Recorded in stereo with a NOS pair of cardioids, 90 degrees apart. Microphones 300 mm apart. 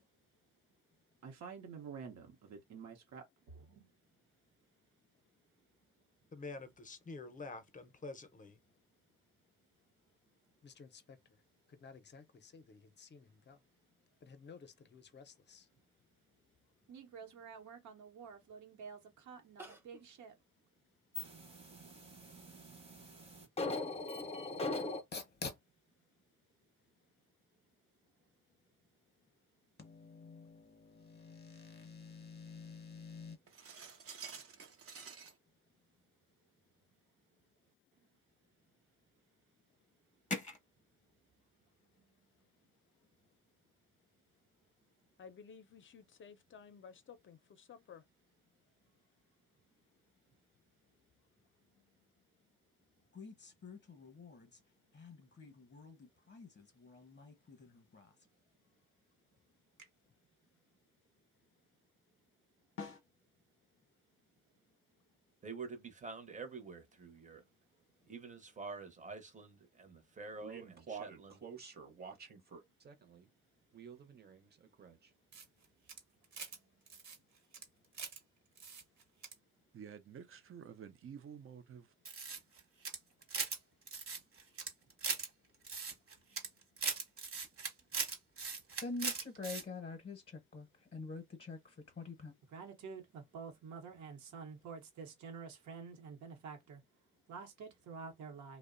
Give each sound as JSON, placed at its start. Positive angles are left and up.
{"t": 1.2, "sound": "a woman speaking", "azimuth_deg": -55, "distance_m": 0.7}
{"t": 3.5, "sound": "a splash", "azimuth_deg": -60, "distance_m": 0.8}
{"t": 6.3, "sound": "a man speaking", "azimuth_deg": 25, "distance_m": 0.7}
{"t": 10.6, "sound": "a man speaking", "azimuth_deg": 35, "distance_m": 0.6}
{"t": 16.9, "sound": "a woman speaking", "azimuth_deg": -65, "distance_m": 0.9}
{"t": 19.6, "sound": "crying", "azimuth_deg": -10, "distance_m": 0.6}
{"t": 21.1, "sound": "a hiss", "azimuth_deg": -20, "distance_m": 0.8}
{"t": 23.6, "sound": "an alarm", "azimuth_deg": 20, "distance_m": 0.6}
{"t": 25.1, "sound": "writing", "azimuth_deg": 30, "distance_m": 0.8}
{"t": 29.8, "sound": "a microwave", "azimuth_deg": 35, "distance_m": 0.9}
{"t": 33.5, "sound": "dishes clattering", "azimuth_deg": -45, "distance_m": 0.6}
{"t": 40.3, "sound": "hammering", "azimuth_deg": 20, "distance_m": 0.9}
{"t": 45.2, "sound": "a woman speaking", "azimuth_deg": 40, "distance_m": 0.6}
{"t": 53.1, "sound": "a woman speaking", "azimuth_deg": 35, "distance_m": 1.0}
{"t": 59.8, "sound": "a finger snap", "azimuth_deg": -65, "distance_m": 1.0}
{"t": 62.8, "sound": "a snare drum", "azimuth_deg": 40, "distance_m": 0.8}
{"t": 65.4, "sound": "a man speaking", "azimuth_deg": -25, "distance_m": 0.8}
{"t": 70.4, "sound": "a man speaking", "azimuth_deg": -30, "distance_m": 0.8}
{"t": 72.8, "sound": "a man speaking", "azimuth_deg": -30, "distance_m": 0.8}
{"t": 75.3, "sound": "a camera shutter", "azimuth_deg": -60, "distance_m": 1.1}
{"t": 79.7, "sound": "a man speaking", "azimuth_deg": -45, "distance_m": 0.5}
{"t": 82.0, "sound": "a camera shutter", "azimuth_deg": -40, "distance_m": 1.0}
{"t": 88.8, "sound": "a woman speaking", "azimuth_deg": 30, "distance_m": 0.8}
{"t": 92.4, "sound": "a man speaking", "azimuth_deg": -65, "distance_m": 0.9}